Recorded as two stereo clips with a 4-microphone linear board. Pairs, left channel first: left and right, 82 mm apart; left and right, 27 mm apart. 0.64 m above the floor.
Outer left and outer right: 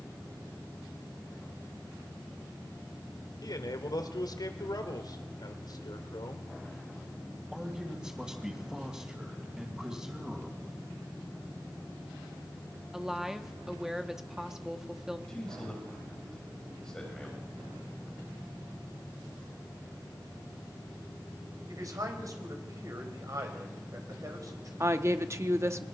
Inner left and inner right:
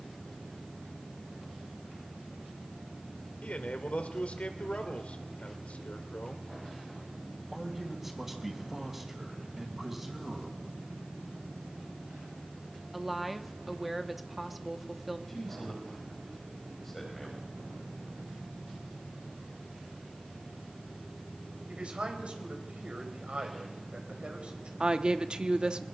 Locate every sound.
3.4 s a man speaking: 60° left (ahead or behind), 2.5 m
7.5 s a man speaking: 15° right (ahead or behind), 2.5 m
12.9 s a woman speaking: 5° right (ahead or behind), 1.1 m
15.3 s a man speaking: 10° left (ahead or behind), 4 m
21.7 s a man speaking: 45° right (ahead or behind), 4 m
24.8 s a woman speaking: 35° right (ahead or behind), 1.1 m